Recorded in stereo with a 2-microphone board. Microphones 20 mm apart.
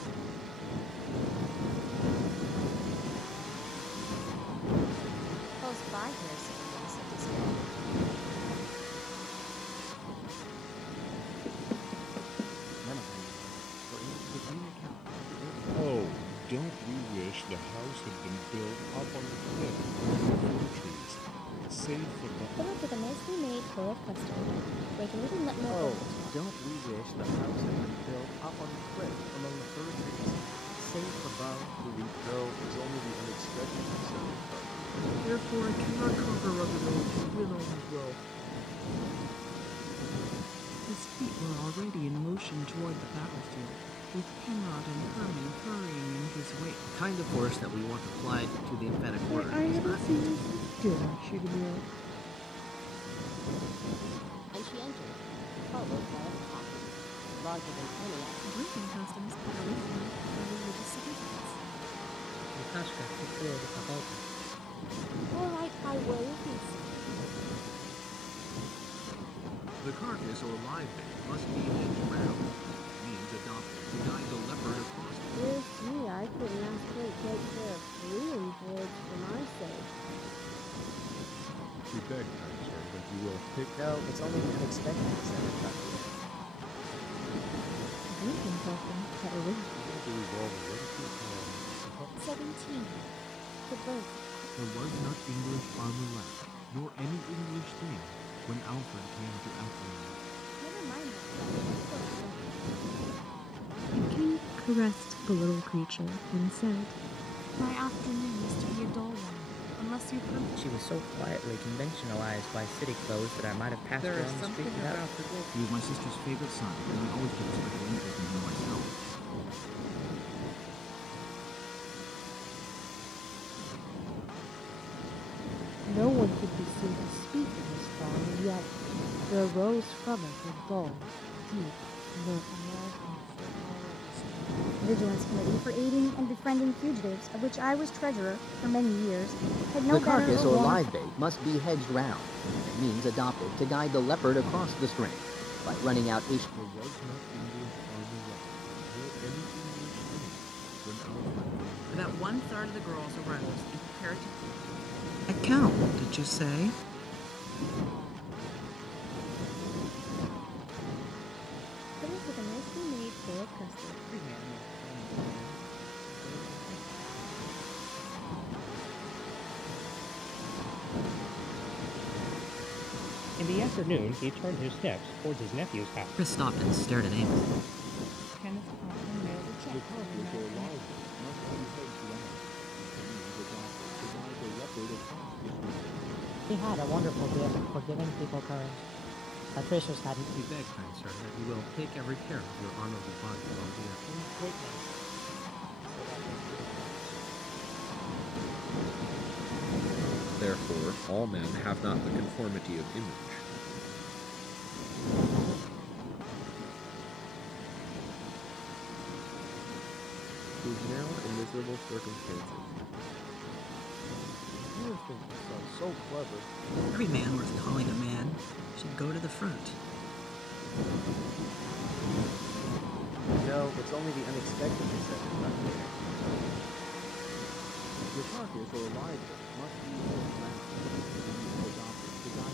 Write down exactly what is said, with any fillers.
Close by here civilians of despair. None of them were able to give me an account of the earth. Oh, don't we wish the house had been built up on the cliff among the trees, safe from the... Fill up with a nicely made cold custard. Break a little nutmeg. Oh, don't we wish the house had been built up on the cliff among the fir trees, safe above the wheat. No, it's only the unexpected concern. Therefore, I cannot conquer other men to win all his wealth. His feet were already in motion toward the battlefield, with Penrod and Herman hurrying in his wake. The kind of force that we want applied to the emphatic order. I, I haven't seen this did I, Shigamir? And she entered, followed by a pack, larger than any other. Briefing customs put away from the religious significance. Natashka took care of the Kabalka. All right, I will, please. The carcass or live bait must be hinged round. Means adopted to guide the leopard across the road. Gee, I couldn't ask her to take care of three inboards for my sake. We beg, kind sir, but you will pick... No, it's only the unexpected that we're talking about. Drinking something had a ring. The revolver ready to um, seventeen. The birth. There was not English armor left, nor any English thing, when Alfred came to Athelney. Never mind that. The king caressed the little creature and said, "My afternoon is to be a dull one, unless you permit." She was so quietly conventionalized by city clothes that I might have passed her on the street without her. He was my sister's favorite son, and I always took a special interest in him myself. No one could be seen to speak in this song, and yet there arose from it a dull, deep, murky Vigilance Committee for aiding and befriending fugitives, of which I was treasurer for many years, had no better or The carcass or live bait must be hedged round. It means adopted to guide the leopard across the string. By running out each... There was not English army left, nor any English thing, when Alfred... About one-third of the girls arose and prepared to... Account, did you say? Finished with a nicely made boiled custard. In the afternoon, he turned his steps towards his nephew's house. Chris stopped and stared at Amos. Kenneth promptly mailed a check. The carcass or live bait must be hedged round. To guide the leopard across the street. He had a wonderful gift for giving people courage. Patricius hadn't. We beg, kind sir, that you will take every care of your honorable body while we are in quickness. Therefore, all men have not the conformity of image. Who is now in miserable circumstances. You think yourself so clever. Every man worth calling a man should go to the front. No, it's only the unexpected that is not here. The carcass or live bait must be held round.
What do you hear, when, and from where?
5.6 s a woman speaking: 10° right (ahead or behind)
11.4 s knocking: 10° right (ahead or behind)
12.8 s a man speaking: 75° left (ahead or behind)
15.8 s a man speaking: 10° left (ahead or behind)
22.6 s a woman speaking: 5° right (ahead or behind)
25.7 s a man speaking: 65° left (ahead or behind)
32.2 s a man speaking: 50° right (ahead or behind)
35.2 s a man speaking: 5° right (ahead or behind)
40.9 s a woman speaking: 25° right (ahead or behind)
46.9 s a man speaking: 5° right (ahead or behind)
49.3 s a woman speaking: 5° right (ahead or behind)
54.5 s a woman speaking: 70° right (ahead or behind)
58.4 s a woman speaking: 15° right (ahead or behind)
62.5 s a man speaking: centre (ahead or behind)
65.3 s a woman speaking: 5° left (ahead or behind)
69.8 s a man speaking: 35° left (ahead or behind)
75.4 s a woman speaking: 15° left (ahead or behind)
81.9 s a man speaking: 50° left (ahead or behind)
83.8 s a man speaking: 25° left (ahead or behind)
88.1 s a woman speaking: 65° left (ahead or behind)
89.8 s a man speaking: 65° right (ahead or behind)
92.2 s a woman speaking: 10° left (ahead or behind)
94.6 s a man speaking: 20° left (ahead or behind)
100.6 s a woman speaking: 10° left (ahead or behind)
104.0 s a woman speaking: 35° left (ahead or behind)
107.6 s a woman speaking: 20° left (ahead or behind)
110.6 s a man speaking: 30° right (ahead or behind)
114.0 s a woman speaking: 35° left (ahead or behind)
115.5 s a man speaking: 25° left (ahead or behind)
125.9 s a woman speaking: 60° right (ahead or behind)
132.5 s a woman speaking: 5° right (ahead or behind)
134.8 s a woman speaking: 40° left (ahead or behind)
139.9 s a man speaking: 70° left (ahead or behind)
146.6 s a man speaking: 30° right (ahead or behind)
151.9 s a woman speaking: 5° left (ahead or behind)
155.3 s a woman speaking: 5° right (ahead or behind)
162.0 s a woman speaking: 45° right (ahead or behind)
164.1 s a man speaking: 60° left (ahead or behind)
173.4 s a man speaking: 60° left (ahead or behind)
176.2 s a man speaking: 10° right (ahead or behind)
178.4 s a woman speaking: 20° right (ahead or behind)
179.7 s a man speaking: 30° right (ahead or behind)
186.5 s a man speaking: 70° right (ahead or behind)
190.3 s a man speaking: 20° right (ahead or behind)
194.1 s a man speaking: 65° right (ahead or behind)
200.4 s a man speaking: 30° left (ahead or behind)
210.6 s a man speaking: 40° right (ahead or behind)
214.8 s a man speaking: 70° left (ahead or behind)
216.9 s a man speaking: 35° left (ahead or behind)
223.4 s a man speaking: 80° left
228.1 s a man speaking: 45° right (ahead or behind)